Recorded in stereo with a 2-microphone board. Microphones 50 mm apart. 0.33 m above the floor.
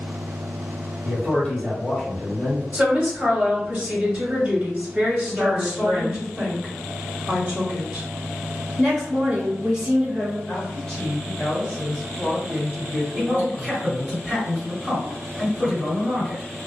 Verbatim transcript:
the authorities at Washington then. So Miss Carlisle proceeded to her duties, very stern. Sorry to think I took it. Next morning, we seemed to have... After tea, Alice's brought in to give people a capital to patent the pump and put it on the market.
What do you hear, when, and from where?
1.0 s a man speaking: 15° left (ahead or behind), 1.2 m
2.7 s a woman speaking: 35° right (ahead or behind), 1.8 m
5.3 s a woman speaking: 25° right (ahead or behind), 1.3 m
8.8 s a woman speaking: 10° right (ahead or behind), 0.9 m
10.5 s a woman speaking: 15° left (ahead or behind), 1.1 m
13.2 s a man speaking: 20° right (ahead or behind), 1.9 m